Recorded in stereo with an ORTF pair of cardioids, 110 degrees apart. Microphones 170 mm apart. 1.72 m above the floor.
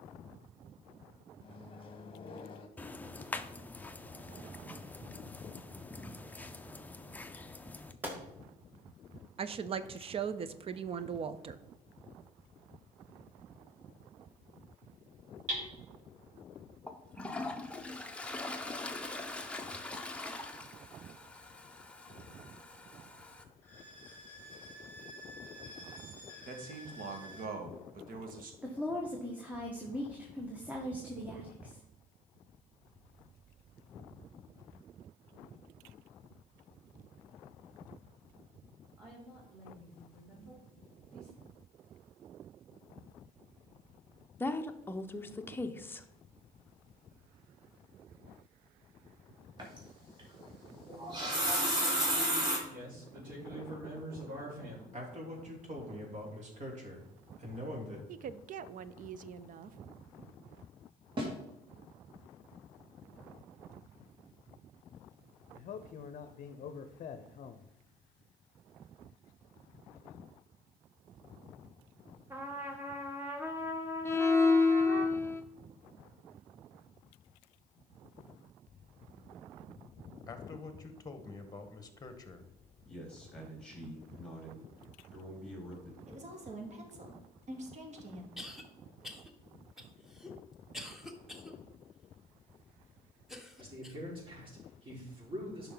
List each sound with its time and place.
1.4 s a microwave: 35° left, 1.2 m
2.8 s ticking: 10° left, 0.6 m
8.0 s a gunshot: 10° right, 1.7 m
9.4 s a woman speaking: 35° right, 0.5 m
15.5 s hammering: 50° right, 3.5 m
16.9 s a toilet flushing: 5° left, 0.9 m
23.6 s a violin: 15° left, 3 m
26.5 s a man speaking: 60° right, 1.9 m
28.6 s a woman speaking: 10° right, 1.3 m
39.0 s a woman speaking: 15° right, 2.5 m
44.4 s a woman speaking: 15° left, 0.8 m
49.6 s a running tap: 30° right, 2.5 m
52.7 s a man speaking: 60° right, 4.5 m
54.9 s a man speaking: 45° right, 3 m
58.1 s a woman speaking: 55° right, 0.6 m
61.2 s a snare drum: 30° right, 2.5 m
65.5 s a man speaking: 50° left, 0.7 m
72.3 s a trumpet: 15° right, 1.6 m
74.0 s a violin: 15° left, 0.5 m
80.3 s a man speaking: 25° left, 1.4 m
82.8 s a man speaking: 5° left, 4.5 m
86.1 s a woman speaking: 50° right, 2.5 m
88.4 s a cough: straight ahead, 1.6 m
93.6 s a man speaking: 35° right, 5 m